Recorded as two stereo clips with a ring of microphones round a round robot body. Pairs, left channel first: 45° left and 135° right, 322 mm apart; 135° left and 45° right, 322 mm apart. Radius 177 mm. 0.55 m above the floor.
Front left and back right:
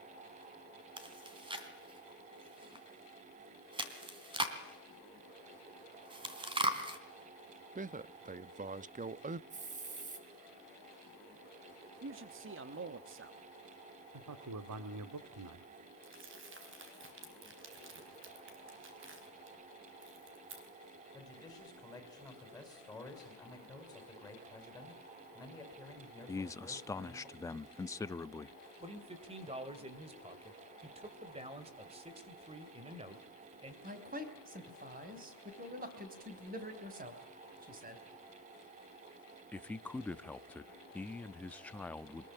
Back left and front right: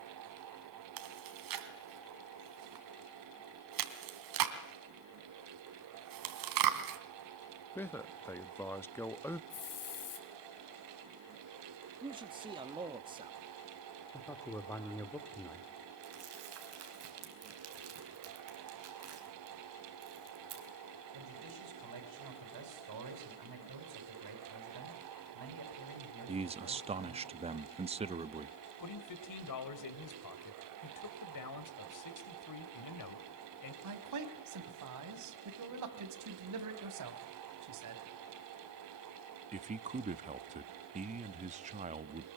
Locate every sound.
1.0 s chewing: 60° right, 3 m
7.8 s a man speaking: 150° right, 0.6 m
9.5 s a hiss: 160° left, 2.5 m
12.0 s a man speaking: 115° right, 1.0 m
14.1 s a man speaking: 145° right, 1.8 m
16.0 s crumpling: 85° right, 4.5 m
21.1 s a man speaking: 40° right, 5 m
26.3 s a man speaking: 15° right, 0.6 m
28.8 s a man speaking: 155° left, 3 m
33.8 s a man speaking: 70° right, 4 m
39.5 s a man speaking: 35° right, 0.9 m